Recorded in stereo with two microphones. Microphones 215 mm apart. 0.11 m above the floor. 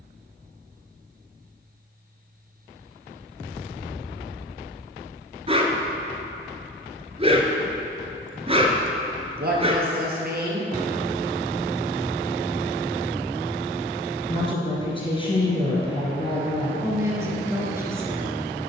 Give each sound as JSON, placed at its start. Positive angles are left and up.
{"t": 5.5, "sound": "a whoosh", "side_deg": -30, "distance_m": 0.7}
{"t": 9.4, "sound": "a woman speaking", "side_deg": -45, "distance_m": 1.9}
{"t": 14.3, "sound": "a woman speaking", "side_deg": 25, "distance_m": 2.0}
{"t": 16.8, "sound": "a woman speaking", "side_deg": -10, "distance_m": 1.3}